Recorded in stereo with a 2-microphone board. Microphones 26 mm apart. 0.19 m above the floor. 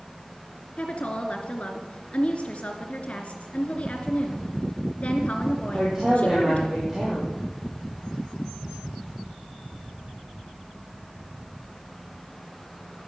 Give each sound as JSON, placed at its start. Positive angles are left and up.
{"t": 0.8, "sound": "a woman speaking", "side_deg": 50, "distance_m": 3.0}
{"t": 5.7, "sound": "a woman speaking", "side_deg": -20, "distance_m": 5.0}